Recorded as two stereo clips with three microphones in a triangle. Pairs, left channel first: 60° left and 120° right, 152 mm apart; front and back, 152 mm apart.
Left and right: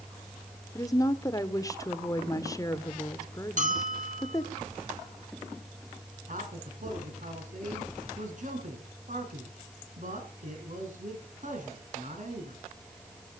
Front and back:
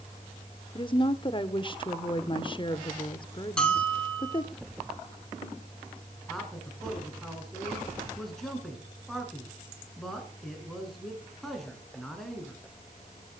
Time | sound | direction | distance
0.8 | a woman speaking | 10° left | 1.2 m
3.6 | a bell | 85° right | 2.5 m
6.3 | a man speaking | 90° right | 5 m